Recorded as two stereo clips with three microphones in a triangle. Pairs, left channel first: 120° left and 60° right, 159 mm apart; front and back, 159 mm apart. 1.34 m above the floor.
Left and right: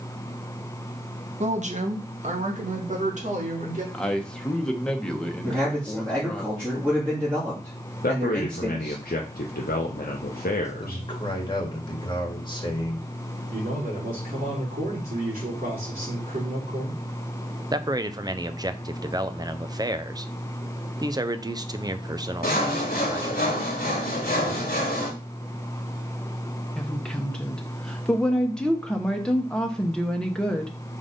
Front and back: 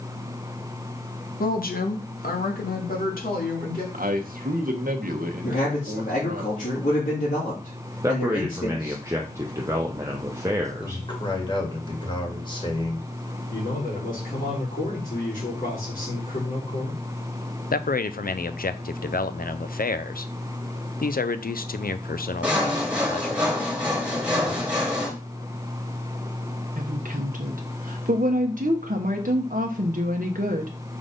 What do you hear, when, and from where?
1.4 s a woman speaking: 20° right, 0.9 m
3.9 s a man speaking: 155° right, 1.0 m
5.4 s a man speaking: 20° left, 2 m
8.0 s a man speaking: 105° left, 0.7 m
10.8 s a man speaking: 60° left, 1.9 m
13.5 s a man speaking: 30° right, 3.5 m
17.7 s a man speaking: straight ahead, 0.5 m
22.4 s sawing: 95° left, 1.8 m
26.8 s a woman speaking: 155° right, 0.8 m